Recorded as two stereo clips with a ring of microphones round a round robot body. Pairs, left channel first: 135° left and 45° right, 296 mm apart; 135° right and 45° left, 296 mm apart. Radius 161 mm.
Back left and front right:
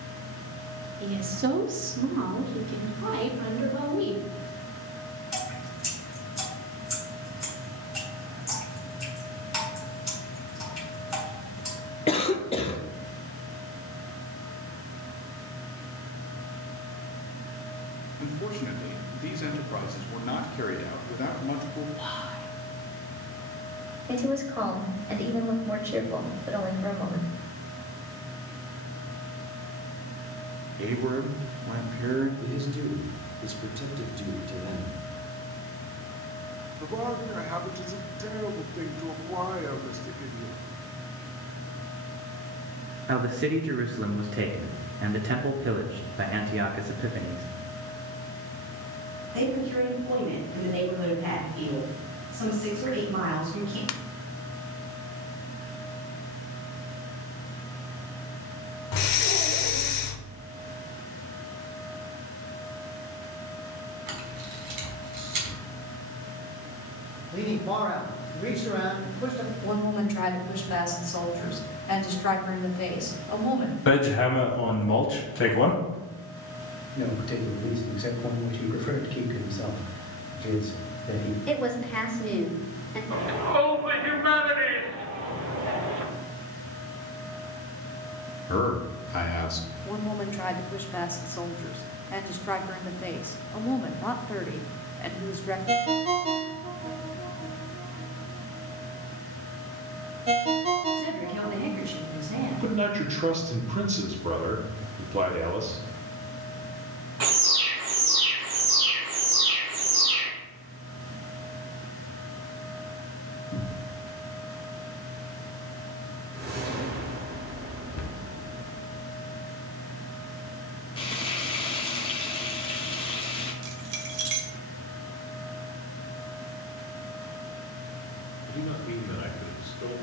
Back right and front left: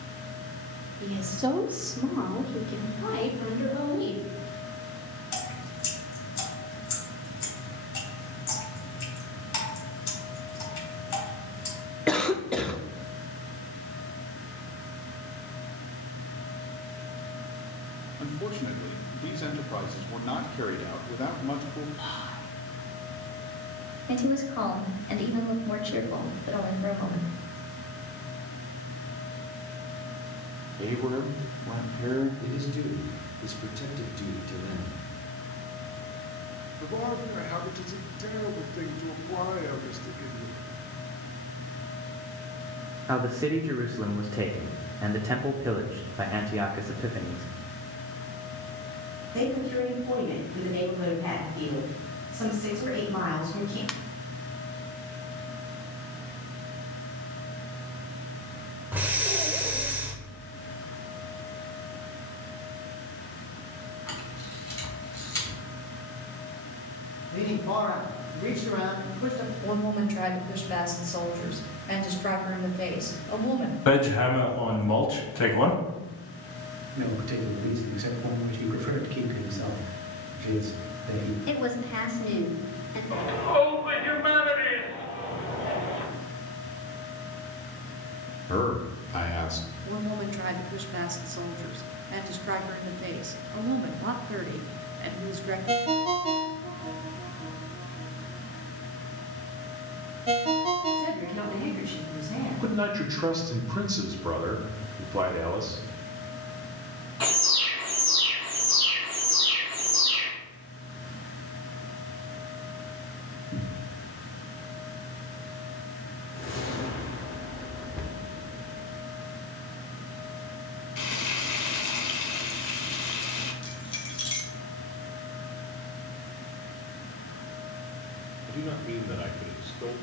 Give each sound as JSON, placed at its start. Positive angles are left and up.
{"t": 1.0, "sound": "a woman speaking", "azimuth_deg": 5, "distance_m": 1.1}
{"t": 5.3, "sound": "dripping", "azimuth_deg": -135, "distance_m": 3.0}
{"t": 12.1, "sound": "a cough", "azimuth_deg": 145, "distance_m": 0.9}
{"t": 18.2, "sound": "a man speaking", "azimuth_deg": 165, "distance_m": 1.2}
{"t": 21.9, "sound": "whispering", "azimuth_deg": -140, "distance_m": 2.5}
{"t": 24.1, "sound": "a woman speaking", "azimuth_deg": -125, "distance_m": 2.0}
{"t": 30.8, "sound": "a man speaking", "azimuth_deg": -20, "distance_m": 1.1}
{"t": 32.4, "sound": "a man speaking", "azimuth_deg": -105, "distance_m": 1.5}
{"t": 36.8, "sound": "a man speaking", "azimuth_deg": -120, "distance_m": 1.0}
{"t": 43.1, "sound": "a man speaking", "azimuth_deg": -30, "distance_m": 0.9}
{"t": 49.3, "sound": "a woman speaking", "azimuth_deg": -55, "distance_m": 3.5}
{"t": 53.9, "sound": "a ringtone", "azimuth_deg": 135, "distance_m": 0.6}
{"t": 58.9, "sound": "breathing", "azimuth_deg": 130, "distance_m": 0.8}
{"t": 64.1, "sound": "a camera shutter", "azimuth_deg": -55, "distance_m": 3.0}
{"t": 67.3, "sound": "a man speaking", "azimuth_deg": -135, "distance_m": 2.0}
{"t": 69.6, "sound": "a woman speaking", "azimuth_deg": 165, "distance_m": 2.5}
{"t": 73.9, "sound": "hammering", "azimuth_deg": -175, "distance_m": 1.7}
{"t": 77.0, "sound": "a man speaking", "azimuth_deg": 60, "distance_m": 1.9}
{"t": 81.5, "sound": "a woman speaking", "azimuth_deg": -140, "distance_m": 2.0}
{"t": 83.1, "sound": "a shout", "azimuth_deg": -85, "distance_m": 3.5}
{"t": 88.5, "sound": "a man speaking", "azimuth_deg": 170, "distance_m": 1.4}
{"t": 89.8, "sound": "a woman speaking", "azimuth_deg": 55, "distance_m": 0.9}
{"t": 95.7, "sound": "a ringtone", "azimuth_deg": 0, "distance_m": 0.6}
{"t": 101.0, "sound": "a woman speaking", "azimuth_deg": -70, "distance_m": 3.0}
{"t": 102.6, "sound": "a man speaking", "azimuth_deg": -15, "distance_m": 1.3}
{"t": 107.2, "sound": "an alarm", "azimuth_deg": -60, "distance_m": 4.0}
{"t": 113.5, "sound": "a cupboard door", "azimuth_deg": 180, "distance_m": 2.0}
{"t": 116.3, "sound": "a whoosh", "azimuth_deg": -95, "distance_m": 1.3}
{"t": 118.0, "sound": "a cupboard door", "azimuth_deg": 140, "distance_m": 0.9}
{"t": 121.0, "sound": "frying", "azimuth_deg": -150, "distance_m": 1.1}
{"t": 123.6, "sound": "keys jangling", "azimuth_deg": -60, "distance_m": 1.4}
{"t": 128.5, "sound": "a man speaking", "azimuth_deg": 140, "distance_m": 1.5}